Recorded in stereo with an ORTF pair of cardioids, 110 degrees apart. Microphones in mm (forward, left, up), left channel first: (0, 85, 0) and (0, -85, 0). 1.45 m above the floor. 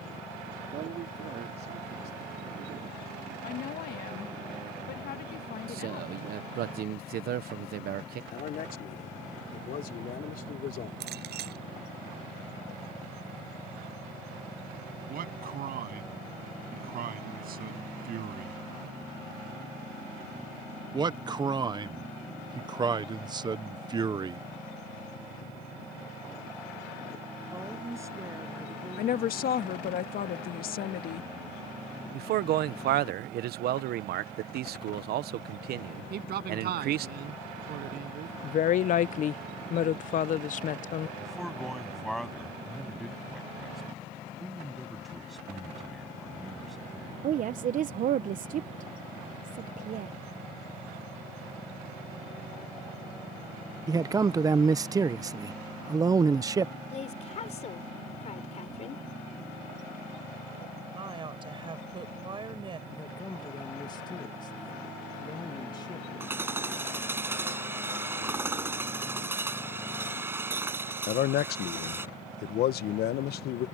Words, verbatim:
I know I am, but how did you find it so, out? So, you have brought him thither from the barricade? At our next meeting, it was unanimously resolved. What crime? He cried with sudden fury. What crime? He cried in sudden fury. I never saw her, but I thought of the Yosemite. Before going farther, it is well to remark that these schools also continue and increased. Very likely, muttered Father de Smeton. Before going farther, I never did quite grasp it. We endeavored to explain it to me upon years. Oh yes, it is horribly stupid, said Pierre. He had come to them mysteriously, alone in a ship. His castle, cried Catherine. I ought to have put wire net. He had come to them mysteriously, alone in a ship. At our next meeting, it was unanimously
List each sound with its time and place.
0.7 s a man speaking: 70° right
3.4 s a woman speaking: 70° left
5.7 s a man speaking: 65° right
8.3 s a man speaking: 60° left
11.0 s a clink: 70° right
15.1 s a man speaking: 60° right
20.9 s a man speaking: 25° right
27.5 s a woman speaking: 15° right
29.0 s a woman speaking: 65° left
32.1 s a man speaking: 70° right
36.1 s a man speaking: 65° right
38.4 s a woman speaking: 50° left
41.2 s a man speaking: straight ahead
42.6 s a man speaking: straight ahead
47.2 s a woman speaking: 50° right
53.9 s a man speaking: 20° right
56.9 s a woman speaking: 40° left
61.0 s a woman speaking: 30° right
62.9 s a man speaking: 25° left
66.2 s hammering: 15° right
71.1 s a man speaking: 70° left